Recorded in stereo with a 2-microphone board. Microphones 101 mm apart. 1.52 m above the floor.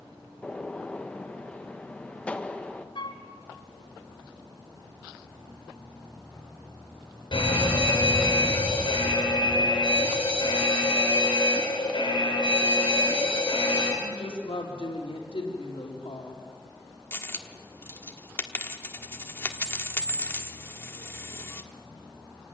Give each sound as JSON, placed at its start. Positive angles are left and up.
{"t": 0.4, "sound": "a gunshot", "side_deg": 15, "distance_m": 1.2}
{"t": 3.0, "sound": "a flute", "side_deg": 60, "distance_m": 3.0}
{"t": 7.3, "sound": "an alarm", "side_deg": 60, "distance_m": 6.5}
{"t": 14.0, "sound": "a woman speaking", "side_deg": 70, "distance_m": 3.5}
{"t": 17.1, "sound": "a dropped coin", "side_deg": 25, "distance_m": 1.4}